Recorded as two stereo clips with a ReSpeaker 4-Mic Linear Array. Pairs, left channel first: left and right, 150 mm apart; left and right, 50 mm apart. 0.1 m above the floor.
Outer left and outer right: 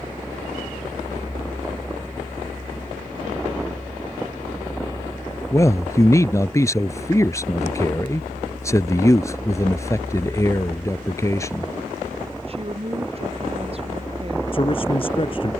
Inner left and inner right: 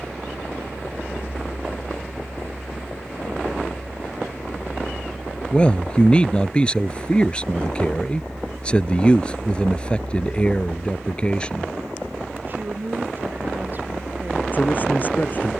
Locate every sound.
5.5 s a man speaking: 20° left (ahead or behind)
12.5 s a woman speaking: 40° right (ahead or behind)
14.5 s a man speaking: 35° left (ahead or behind)